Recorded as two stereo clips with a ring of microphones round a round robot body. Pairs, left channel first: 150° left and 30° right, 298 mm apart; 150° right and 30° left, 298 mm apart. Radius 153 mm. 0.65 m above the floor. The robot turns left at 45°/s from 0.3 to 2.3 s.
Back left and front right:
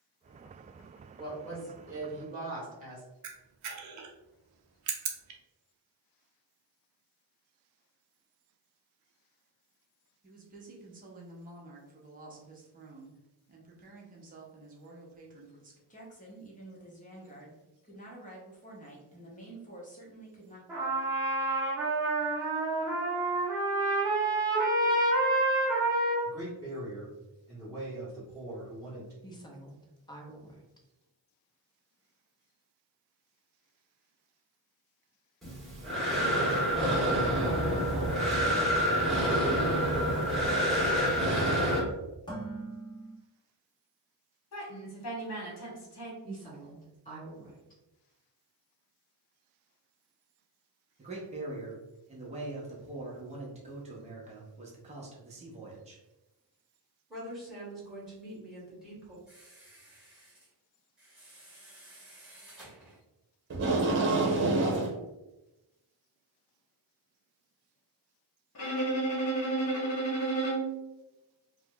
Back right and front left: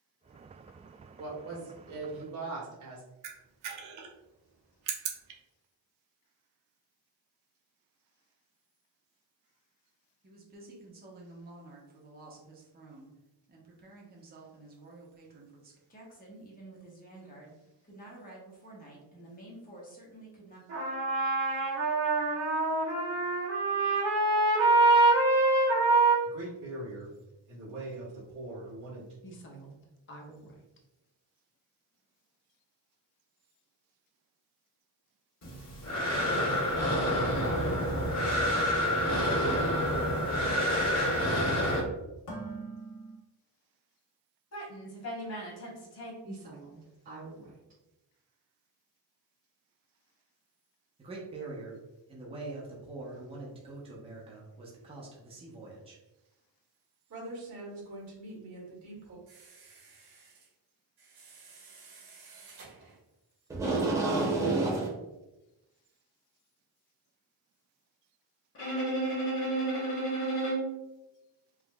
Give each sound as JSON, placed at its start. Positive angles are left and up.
{"t": 1.2, "sound": "a woman speaking", "azimuth_deg": 80, "distance_m": 1.6}
{"t": 3.2, "sound": "a camera shutter", "azimuth_deg": 5, "distance_m": 0.6}
{"t": 10.2, "sound": "a woman speaking", "azimuth_deg": 5, "distance_m": 0.9}
{"t": 15.9, "sound": "a woman speaking", "azimuth_deg": -175, "distance_m": 1.0}
{"t": 20.7, "sound": "a trumpet", "azimuth_deg": 45, "distance_m": 1.5}
{"t": 26.2, "sound": "a man speaking", "azimuth_deg": 50, "distance_m": 1.6}
{"t": 29.2, "sound": "a woman speaking", "azimuth_deg": -145, "distance_m": 0.7}
{"t": 35.4, "sound": "breathing", "azimuth_deg": -120, "distance_m": 1.2}
{"t": 42.3, "sound": "dishes clattering", "azimuth_deg": -135, "distance_m": 1.2}
{"t": 44.5, "sound": "a woman speaking", "azimuth_deg": 175, "distance_m": 1.3}
{"t": 46.2, "sound": "a woman speaking", "azimuth_deg": 80, "distance_m": 1.8}
{"t": 51.0, "sound": "a man speaking", "azimuth_deg": -5, "distance_m": 0.8}
{"t": 57.1, "sound": "a woman speaking", "azimuth_deg": 60, "distance_m": 1.7}
{"t": 59.3, "sound": "a squeak", "azimuth_deg": 55, "distance_m": 2.0}
{"t": 63.5, "sound": "tape being pulled", "azimuth_deg": -45, "distance_m": 1.0}
{"t": 68.5, "sound": "a violin", "azimuth_deg": 175, "distance_m": 1.2}